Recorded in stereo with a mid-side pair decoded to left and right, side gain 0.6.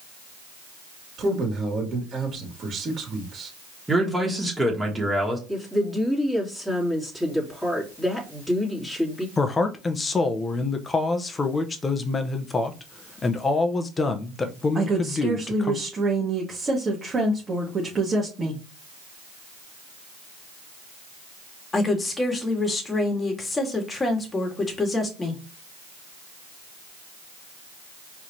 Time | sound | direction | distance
1.2 | a man speaking | 35° right | 2.5 m
3.9 | a man speaking | 5° right | 2.5 m
5.5 | a woman speaking | straight ahead | 3 m
9.4 | a man speaking | 25° left | 1.1 m
14.8 | a woman speaking | 20° right | 2 m
21.7 | a woman speaking | 20° left | 2 m